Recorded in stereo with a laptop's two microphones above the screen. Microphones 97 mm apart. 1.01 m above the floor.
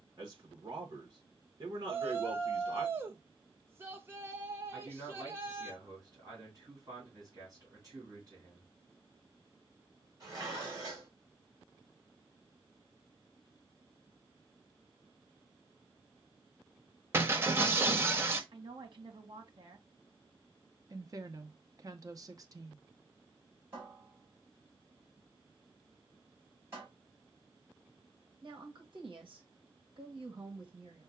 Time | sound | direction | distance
0.2 | a man speaking | 45° right (ahead or behind) | 1.1 m
1.9 | a shout | 25° right (ahead or behind) | 0.5 m
4.7 | a man speaking | 35° right (ahead or behind) | 2.5 m
10.2 | dishes clattering | 35° right (ahead or behind) | 2 m
17.1 | breaking glass | 25° right (ahead or behind) | 0.8 m
18.5 | a woman speaking | 55° right (ahead or behind) | 1.3 m
20.9 | a woman speaking | 40° right (ahead or behind) | 0.7 m
23.7 | a cupboard door | 25° right (ahead or behind) | 3 m
28.4 | a woman speaking | 50° right (ahead or behind) | 1.3 m